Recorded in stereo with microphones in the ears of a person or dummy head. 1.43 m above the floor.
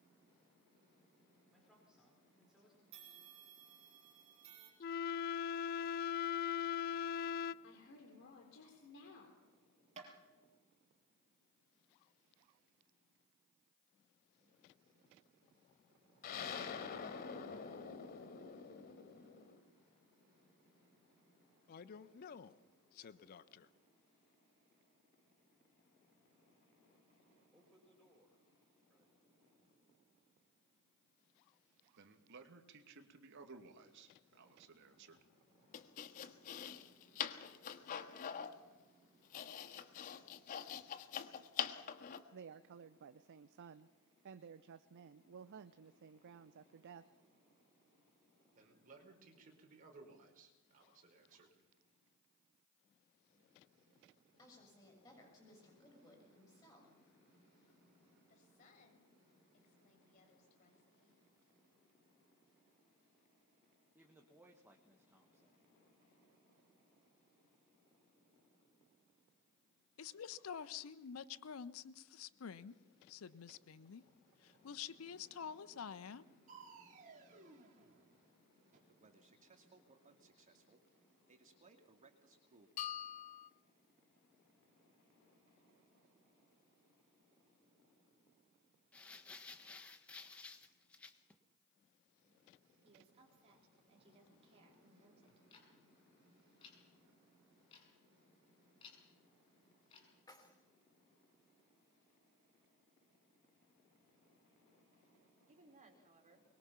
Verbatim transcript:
I don't know, said the doctor. Open the door. Then let her teach him to be otherwise, Alice had answered. They are colored by the same sun, and they're just men, will hunt in the same grounds after death. Then let her teach him to be otherwise, Alice had answered. I shall say it better to Mister Goodwood himself. The sun, exclaimed the others derisively. Even the boys like Miss Thompson. Is Miss Darcy much grown since the spring? Said Miss Bingley. Will she be as tall as I am? Whether successful or unsuccessful, they displayed a reckless cruelty. He is upset and he doesn't care who knows it. Even then, however,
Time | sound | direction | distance
1.5 | a man speaking | 5° right (ahead or behind) | 4.5 m
2.9 | a bell | 40° right (ahead or behind) | 6 m
4.8 | a flute | 45° left (ahead or behind) | 0.5 m
7.6 | a woman speaking | 65° left (ahead or behind) | 3.5 m
10.0 | tapping | 40° right (ahead or behind) | 5.5 m
16.2 | an explosion | 45° left (ahead or behind) | 2 m
21.7 | a man speaking | 50° left (ahead or behind) | 1.0 m
27.5 | a man speaking | 5° left (ahead or behind) | 5 m
32.0 | a man speaking | 65° right (ahead or behind) | 2.5 m
35.7 | chopping | 40° left (ahead or behind) | 1.5 m
42.3 | a woman speaking | 60° right (ahead or behind) | 0.6 m
48.5 | a man speaking | 50° right (ahead or behind) | 5 m
54.4 | a woman speaking | 15° left (ahead or behind) | 6.5 m
58.3 | a woman speaking | 40° left (ahead or behind) | 6.5 m
64.0 | a woman speaking | 5° right (ahead or behind) | 1.7 m
70.0 | a woman speaking | 80° left | 1.1 m
76.5 | crushing | 50° right (ahead or behind) | 4 m
78.9 | a man speaking | 30° right (ahead or behind) | 2.5 m
82.8 | a bell | 35° left (ahead or behind) | 1.0 m
88.9 | crumpling | 5° left (ahead or behind) | 1.5 m
92.8 | a woman speaking | 35° right (ahead or behind) | 4 m
95.2 | ticking | 25° left (ahead or behind) | 6 m
100.3 | keys jangling | 25° left (ahead or behind) | 3 m
105.5 | a woman speaking | 35° right (ahead or behind) | 3.5 m